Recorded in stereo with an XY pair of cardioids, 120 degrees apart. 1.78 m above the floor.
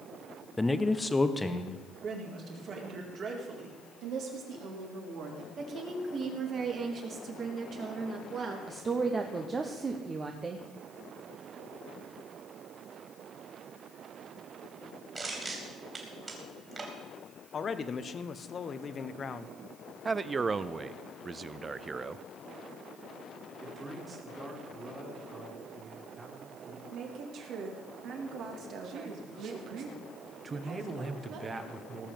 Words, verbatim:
The negative so obtained, Granny must have frightened her dreadfully. And this was the only reward. The king and queen were very anxious to bring their children up well. A story that will just suit you, I think. Already the machine was slowly leaving the ground. Have it your own way, resumed our hero. It drinks the dark blood of the Make it true, and glossed over. To enable him to bat with more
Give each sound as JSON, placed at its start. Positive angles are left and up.
{"t": 0.6, "sound": "a man speaking", "azimuth_deg": 10, "distance_m": 0.7}
{"t": 2.0, "sound": "a man speaking", "azimuth_deg": -50, "distance_m": 4.0}
{"t": 4.0, "sound": "a woman speaking", "azimuth_deg": -65, "distance_m": 4.0}
{"t": 5.6, "sound": "a woman speaking", "azimuth_deg": -45, "distance_m": 3.5}
{"t": 8.7, "sound": "a woman speaking", "azimuth_deg": -25, "distance_m": 1.1}
{"t": 15.2, "sound": "crushing", "azimuth_deg": -25, "distance_m": 3.5}
{"t": 17.5, "sound": "a man speaking", "azimuth_deg": 35, "distance_m": 1.0}
{"t": 20.1, "sound": "a man speaking", "azimuth_deg": -25, "distance_m": 0.6}
{"t": 23.6, "sound": "a man speaking", "azimuth_deg": -20, "distance_m": 2.5}
{"t": 26.9, "sound": "a woman speaking", "azimuth_deg": -65, "distance_m": 3.0}
{"t": 28.8, "sound": "a woman speaking", "azimuth_deg": -65, "distance_m": 3.0}
{"t": 30.4, "sound": "a man speaking", "azimuth_deg": -30, "distance_m": 1.6}